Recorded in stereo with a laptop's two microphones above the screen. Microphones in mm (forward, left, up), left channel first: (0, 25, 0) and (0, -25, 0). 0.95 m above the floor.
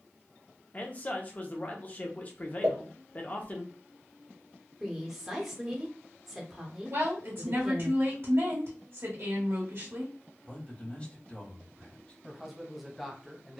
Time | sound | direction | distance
0.7 | a man speaking | 30° left (ahead or behind) | 0.6 m
2.6 | a pop | 50° right (ahead or behind) | 1.1 m
4.8 | a woman speaking | 10° right (ahead or behind) | 1.2 m
6.9 | a woman speaking | 60° right (ahead or behind) | 1.6 m
10.4 | a man speaking | 25° left (ahead or behind) | 1.5 m
12.2 | a man speaking | centre (ahead or behind) | 0.6 m